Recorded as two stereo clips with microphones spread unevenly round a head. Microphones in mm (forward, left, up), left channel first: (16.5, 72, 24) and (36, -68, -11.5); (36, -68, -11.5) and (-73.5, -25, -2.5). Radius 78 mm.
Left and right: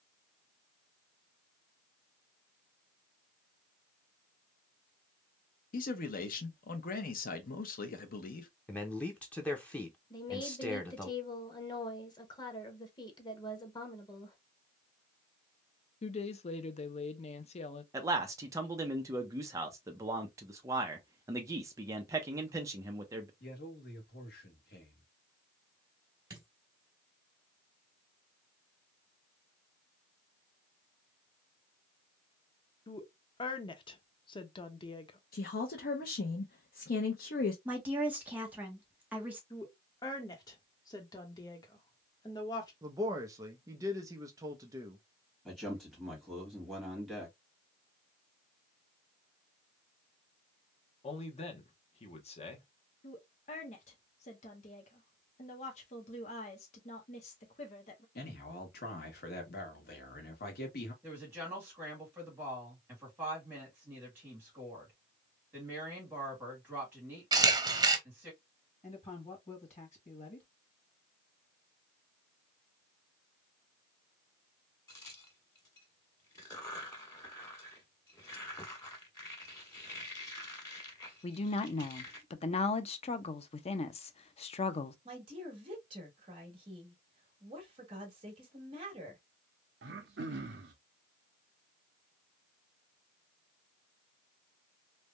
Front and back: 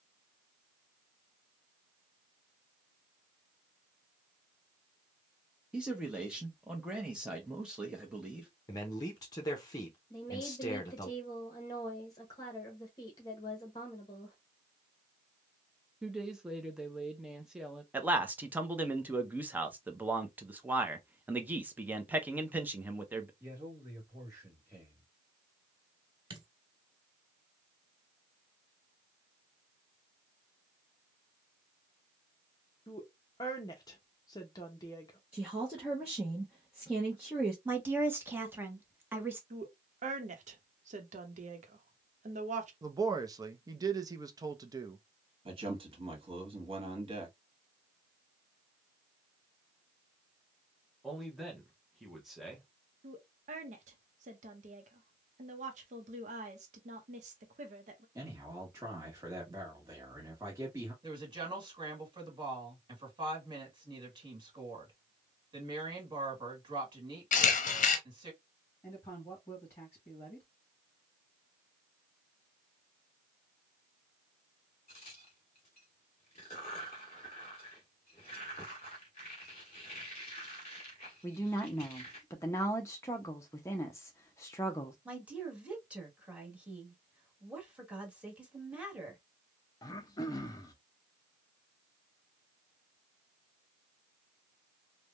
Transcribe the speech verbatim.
He's a relation, on Granny's side mostly, I believe. The men leaped to their feet They and made stared beneath at the the... table a noise, a clatter of the feet that was abominable. Two days later they laid Nancy Ellen. At last he tumbled him into a goose house that belonged to the squire, and the geese began pecking and pinching him with their... Yet only a portion came. To earn it, said Don Diego. She halted her machine, scanning curious. My dearest Catherine, I risk... To earn it, said Don Diego. And the watch... Laboriously, he did as he was told to do. I jumped into my clothes and went on deck. Only then, he would say. To earn it, said Don Diego, and the watchful blue eyes did not miss the quiver that... Anyhow, I'll try for that barrel there, and if I get behind... There was a general scramble for the ball, and for five minutes neither team scored. Then Marion Barber dropped a neat pass and... Six... And upon what will the tax be levied? We do not know, but the knowledge struggles within us, struggles. My dear Victor, cried he, what for God's sake is the matter?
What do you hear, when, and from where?
5.7 s a man speaking: 70° left, 0.8 m
8.7 s a man speaking: 5° left, 0.7 m
10.1 s a woman speaking: 30° left, 1.0 m
16.0 s a woman speaking: 70° left, 0.5 m
17.9 s a man speaking: 125° right, 0.7 m
23.4 s a man speaking: 85° left, 1.5 m
26.3 s a dropped coin: 155° right, 1.7 m
32.9 s a woman speaking: 35° left, 0.6 m
35.3 s a woman speaking: 75° left, 0.7 m
37.6 s a woman speaking: 135° right, 1.0 m
39.5 s a woman speaking: 170° left, 0.9 m
42.8 s a man speaking: 140° right, 0.6 m
45.5 s a man speaking: 165° right, 1.6 m
51.0 s a man speaking: 65° left, 0.8 m
53.0 s a woman speaking: 145° left, 0.7 m
58.1 s a man speaking: 85° left, 1.2 m
61.0 s a woman speaking: 150° right, 1.8 m
67.3 s a camera shutter: 25° right, 0.7 m
68.8 s a man speaking: 45° left, 1.5 m
74.9 s a crack: 30° left, 1.3 m
81.2 s a woman speaking: 45° left, 0.6 m
85.0 s a woman speaking: 120° right, 1.6 m
89.8 s throat clearing: 80° right, 0.7 m